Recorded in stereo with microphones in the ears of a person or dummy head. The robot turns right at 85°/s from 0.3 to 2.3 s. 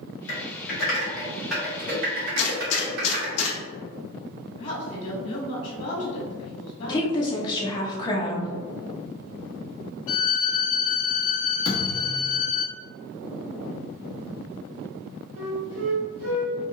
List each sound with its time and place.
0.3 s typing on a keyboard: 75° left (ahead or behind), 2.0 m; by 3.3 s 70° right (ahead or behind), 2.0 m
2.4 s a gunshot: 85° left, 1.1 m
4.6 s a woman speaking: 40° left (ahead or behind), 1.9 m
6.9 s a woman speaking: 25° left (ahead or behind), 0.7 m
10.1 s a violin: 70° left (ahead or behind), 0.9 m
11.7 s a thud: 60° right (ahead or behind), 1.4 m
15.3 s a flute: 60° right (ahead or behind), 1.5 m